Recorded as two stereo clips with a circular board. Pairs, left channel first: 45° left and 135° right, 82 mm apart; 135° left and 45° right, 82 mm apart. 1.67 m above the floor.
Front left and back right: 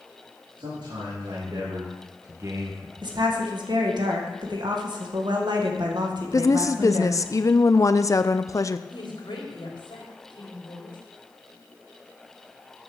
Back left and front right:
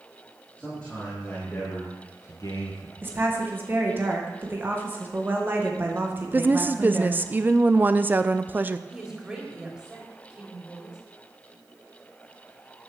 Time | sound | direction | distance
0.6 | a man speaking | 145° right | 4 m
3.0 | a woman speaking | 110° right | 1.8 m
6.3 | a woman speaking | 15° left | 0.5 m
8.9 | a woman speaking | 30° left | 3.5 m